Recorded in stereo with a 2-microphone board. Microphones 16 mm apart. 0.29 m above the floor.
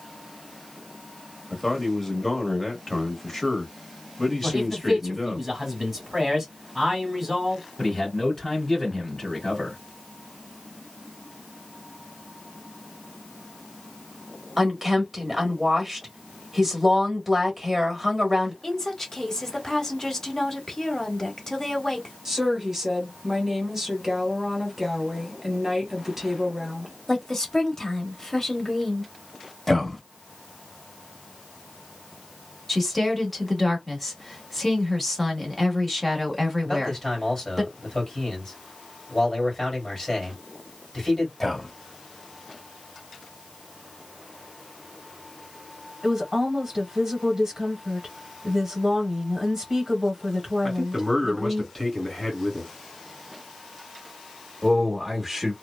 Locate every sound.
1.5 s a man speaking: 15° left (ahead or behind), 0.9 m
4.4 s a man speaking: 10° right (ahead or behind), 1.3 m
7.8 s a man speaking: 15° left (ahead or behind), 1.6 m
14.6 s a woman speaking: 15° right (ahead or behind), 1.1 m
18.6 s a woman speaking: 30° left (ahead or behind), 1.1 m
22.2 s a woman speaking: 20° right (ahead or behind), 1.3 m
27.1 s a woman speaking: 30° left (ahead or behind), 1.1 m
29.7 s a man speaking: 15° left (ahead or behind), 1.1 m
32.7 s a woman speaking: 5° left (ahead or behind), 1.0 m
36.6 s a man speaking: 35° left (ahead or behind), 1.8 m
41.4 s a man speaking: 15° left (ahead or behind), 1.4 m
46.0 s a woman speaking: 40° right (ahead or behind), 1.1 m
50.6 s a man speaking: 5° left (ahead or behind), 1.6 m
54.6 s a man speaking: 5° right (ahead or behind), 0.9 m